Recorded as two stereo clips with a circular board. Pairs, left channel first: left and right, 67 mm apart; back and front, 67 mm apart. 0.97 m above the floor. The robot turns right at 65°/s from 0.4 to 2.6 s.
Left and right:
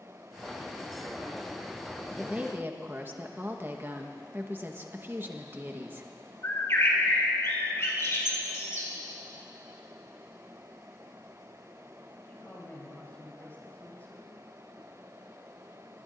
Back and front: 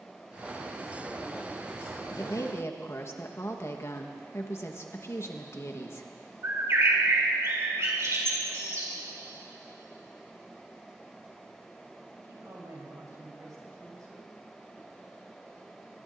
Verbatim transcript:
It may be, of course, that Baal Dagon represents a fusion of deities.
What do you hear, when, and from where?
2.2 s a woman speaking: 170° right, 1.2 m; by 6.1 s 140° right, 1.2 m
6.4 s a bird: 45° left, 2.5 m
12.1 s a man speaking: 30° left, 4.5 m